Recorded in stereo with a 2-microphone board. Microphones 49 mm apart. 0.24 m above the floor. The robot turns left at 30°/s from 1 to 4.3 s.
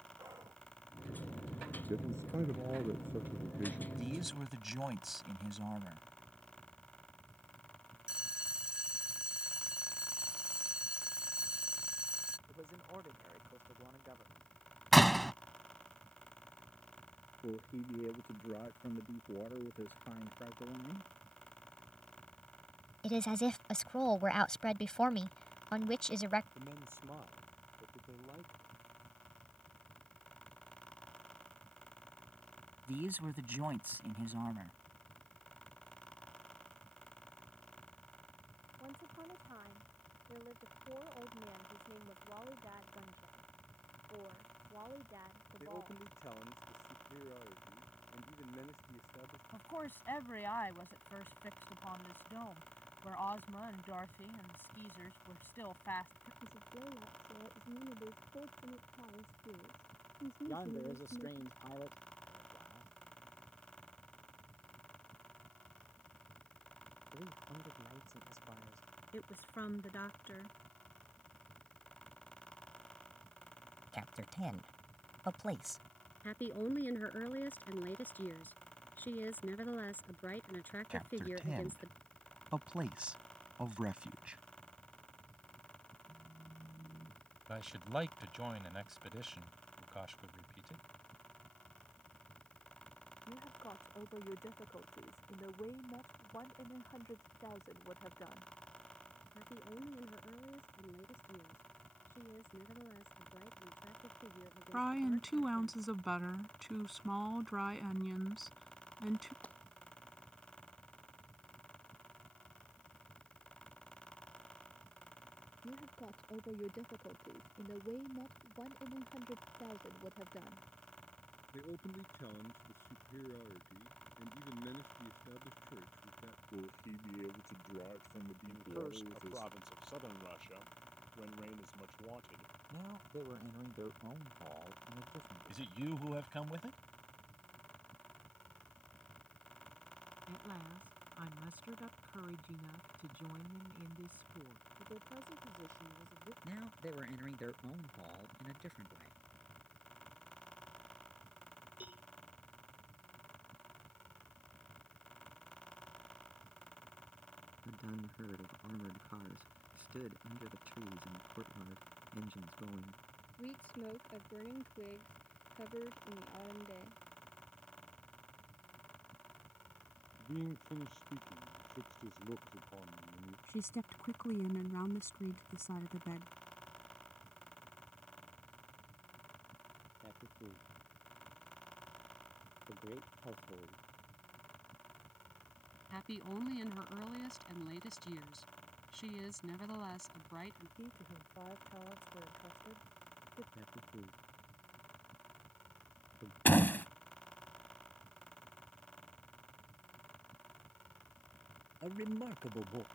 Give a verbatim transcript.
It was kind of all that such a vocation. These were the joints in his armor. It was an ordinary Costaguana government. Will he be able to draw it from the deep water with his hind fragile line? It is as if a scroll were outspread before me, on which is erect... The men smiled, but did they like it? These were the joints in his armor. Once upon a time, there lived a poor old man whose name was Wali Dad Gunjan, or Wali Dad the Bald. They openly challenged the superiority and even menaced the establishment. Of course, every eye was at first fixed upon this dome, where Ozma and Dorothy and the Skeezers were still fast. Because of Gilliatt is one of those fortunate pious spirits. Yonder is a strange pilot. Three hundred knights and esquires. It was from the doctor. Chapter ten. A place. Happy only in her earliest and latest years, she is nevertheless a bright and attractive Chapter figure ten. Against the... A place of refuge. I should like to join an expedition, Lukashka repeated. You have got over your difficulties in a way not one in a hundred thousand would have done. Happy only in her earliest and latest years, she is nevertheless a bright and attractive figure. Fry in two ounces of butter, two small dry onions, and two... You have got over your difficulties in a way not one in a hundred thousand would have done. They openly challenged the superiority and even menaced the established church with that. Will he be able to draw it from the deep water? First, a province of southern Russia, when rain is much wanted. Now they were entering their own hall in a different way. Is it you who have come with it? At last, I mustered up courage enough to join them in this sport. But their present position was a bit... Now they were entering their own hall in a different way. A dun herd of armored cars stood under the trees in the courtyard, engines going. Weak smoke of burning twigs covered in the autumn day. Being finished speaking, he fixed his look upon me. She stepped quickly in and round the screen to the side of the bed. Chapter three. The Great Household. Happy only in her earliest and latest years, she is nevertheless a bright and... He to whom five talents were entrusted. Chapter three. The A remarkable book.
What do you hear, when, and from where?
0.2 s whispering: 75° right (ahead or behind)
1.9 s a man speaking: 95° right; by 3.9 s 155° right
4.0 s a man speaking: 10° right (ahead or behind); by 6.1 s 5° right (ahead or behind)
8.1 s a bell: 15° right (ahead or behind)
12.5 s a man speaking: 50° right (ahead or behind)
14.9 s a door slam: centre (ahead or behind)
17.4 s a man speaking: 40° left (ahead or behind)
23.0 s a woman speaking: 15° left (ahead or behind)
26.6 s a man speaking: 45° right (ahead or behind)
32.9 s a man speaking: 40° right (ahead or behind)
38.8 s a woman speaking: 75° right (ahead or behind)
45.6 s a man speaking: 70° left (ahead or behind)
49.5 s a woman speaking: 45° left (ahead or behind)
56.4 s a woman speaking: 55° left (ahead or behind)
60.5 s a man speaking: 60° left (ahead or behind)
67.1 s a man speaking: 70° right (ahead or behind)
69.1 s a woman speaking: 45° left (ahead or behind)
73.9 s a man speaking: centre (ahead or behind)
76.2 s a woman speaking: 40° left (ahead or behind)
80.9 s a man speaking: 20° right (ahead or behind)
86.1 s a phone buzzing: 30° left (ahead or behind)
87.5 s a man speaking: 5° right (ahead or behind)
93.3 s a woman speaking: 65° left (ahead or behind)
99.3 s a woman speaking: 55° left (ahead or behind)
104.7 s a woman speaking: centre (ahead or behind)
109.4 s a clap: 30° left (ahead or behind)
115.6 s a woman speaking: 15° left (ahead or behind)
121.5 s a man speaking: 55° left (ahead or behind)
126.5 s a man speaking: 70° left (ahead or behind)
128.5 s a man speaking: 10° right (ahead or behind)
132.7 s a man speaking: 75° right (ahead or behind)
135.5 s a man speaking: 10° right (ahead or behind)
140.3 s a woman speaking: 30° right (ahead or behind)
144.8 s a woman speaking: 80° right
146.4 s a man speaking: 5° right (ahead or behind)
151.8 s a cowbell: 30° right (ahead or behind)
157.7 s a man speaking: 30° right (ahead or behind)
163.4 s a woman speaking: 30° left (ahead or behind)
170.2 s a man speaking: 5° left (ahead or behind)
173.5 s a woman speaking: 55° left (ahead or behind)
180.0 s a man speaking: 35° right (ahead or behind)
185.9 s a woman speaking: centre (ahead or behind)
190.8 s a woman speaking: 45° left (ahead or behind)
193.6 s a man speaking: 15° left (ahead or behind)
196.4 s a door slam: 40° left (ahead or behind)
201.8 s a man speaking: 65° right (ahead or behind)